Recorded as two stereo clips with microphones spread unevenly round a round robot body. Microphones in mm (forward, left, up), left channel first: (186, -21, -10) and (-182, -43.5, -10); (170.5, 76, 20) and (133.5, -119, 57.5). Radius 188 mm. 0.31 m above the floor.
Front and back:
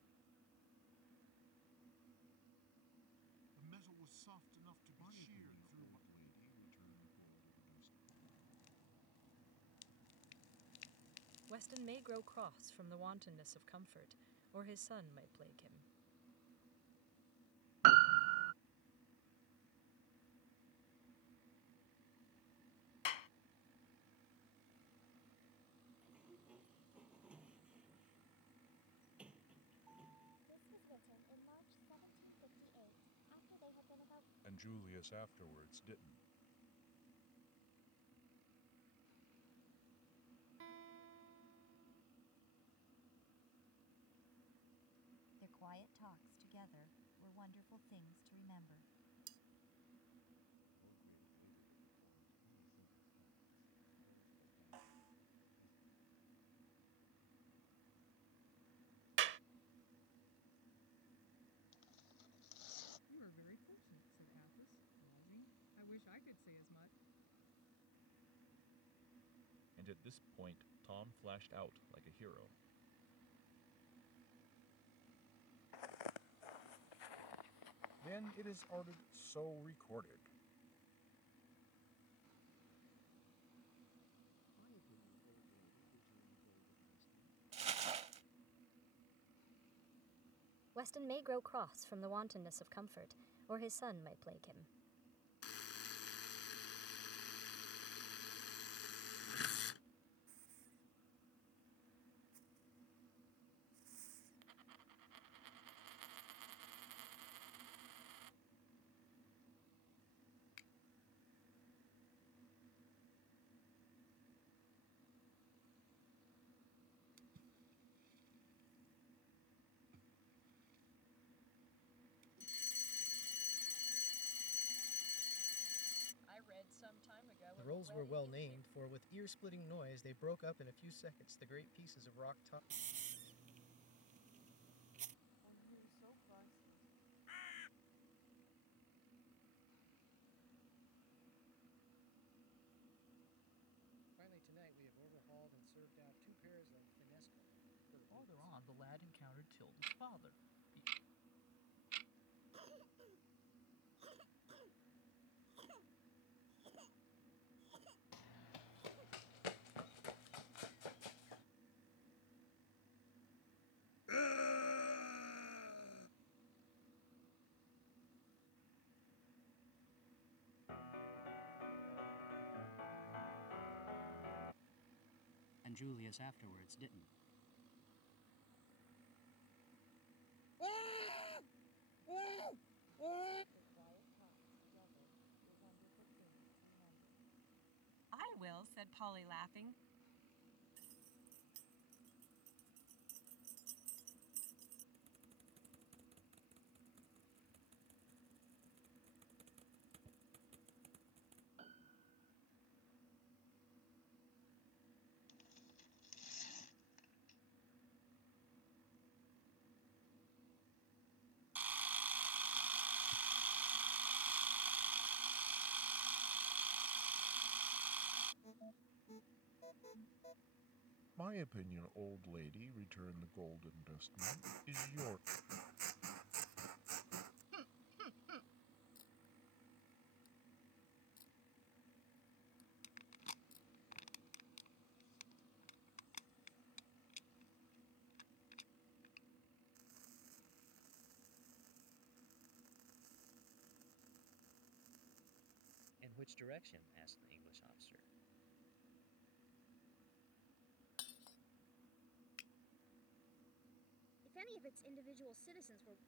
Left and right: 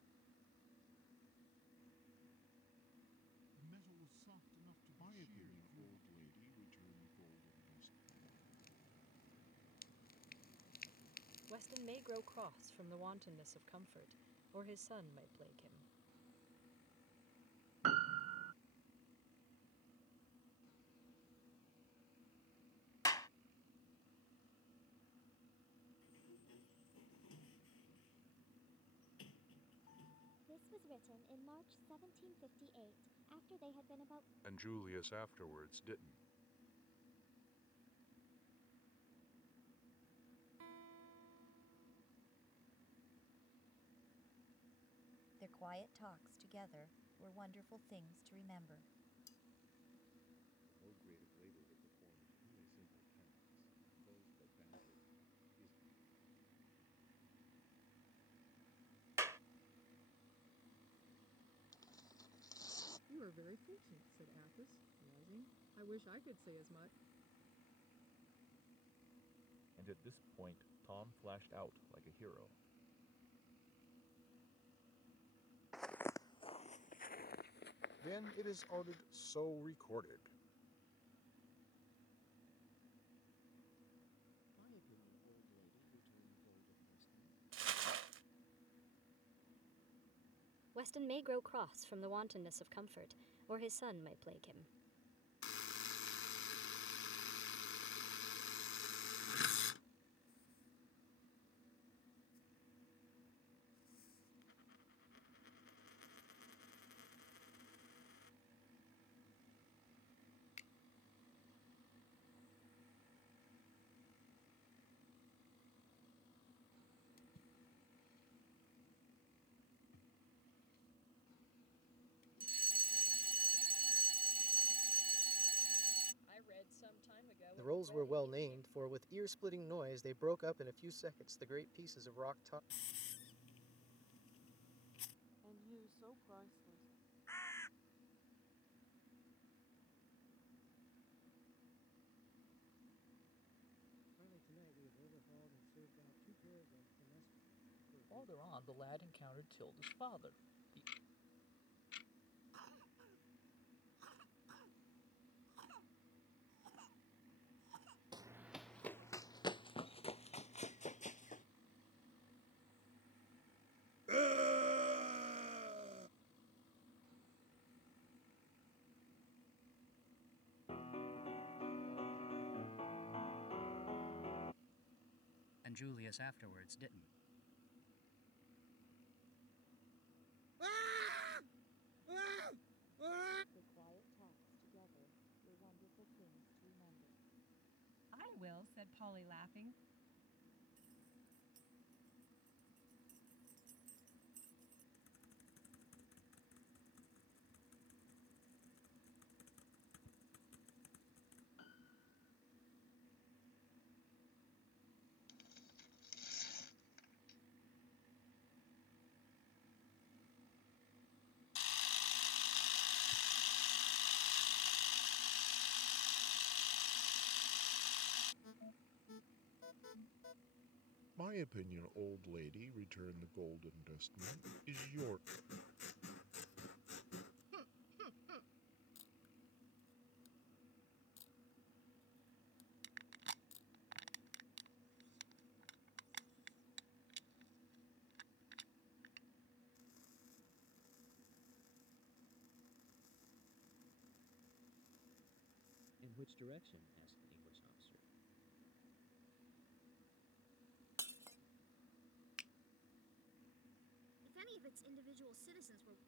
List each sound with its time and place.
3.6 s a man speaking: 155° right
5.0 s a man speaking: 35° left
8.1 s dripping: 40° left
11.5 s a woman speaking: 150° right
17.8 s a piano: 145° right
23.1 s a clap: 10° left
26.0 s a sliding door: 95° left
30.5 s a woman speaking: 15° right
34.4 s a man speaking: 40° left
40.6 s a guitar: 120° right
45.4 s a woman speaking: straight ahead
49.3 s cutlery clinking: 140° left
50.7 s a man speaking: 20° right
54.7 s a snare drum: 150° left
59.2 s a clap: 175° left
61.7 s tearing paper: 5° left
63.1 s a woman speaking: 35° right
69.8 s a man speaking: 175° left
75.7 s footsteps: 15° right; by 79.0 s 55° left
78.0 s a man speaking: 80° left
84.6 s a man speaking: 65° left
87.5 s crumpling: 105° right
90.8 s a woman speaking: 110° right
95.4 s a buzzer: 60° left
100.3 s a hiss: 145° left
104.4 s a dropped coin: 140° left
110.6 s a finger snap: 40° left
117.2 s a splash: 120° left
122.4 s a fire alarm: 50° right
126.2 s a woman speaking: 95° left
127.6 s a man speaking: 25° right
132.7 s a hiss: 110° left
135.4 s a woman speaking: 15° right
137.3 s a bird: straight ahead
144.2 s a man speaking: 160° left
148.1 s a man speaking: 30° left
149.8 s ticking: 135° left
152.5 s a cough: 105° right
158.1 s running footsteps: 35° right; by 161.4 s 25° left
164.1 s a shout: 45° right
170.7 s a piano: 20° left
175.6 s a man speaking: 75° left
180.6 s a scream: 70° right
183.5 s a woman speaking: 20° left
188.1 s a woman speaking: 165° right
190.8 s keys jangling: 165° right
194.9 s typing on a keyboard: 110° left
201.6 s a piano: 110° left
205.3 s tearing paper: 70° left
211.6 s a camera shutter: 100° left
218.4 s an alarm: 80° left
221.2 s a man speaking: 95° right
224.2 s scissors: 135° left
227.5 s laughter: 130° right
228.9 s a camera shutter: 75° left
232.8 s crushing: 65° right
239.8 s frying: 125° left
246.0 s a man speaking: 175° right
251.0 s breaking glass: 25° right
252.4 s a finger snap: 5° right
254.2 s a woman speaking: 85° right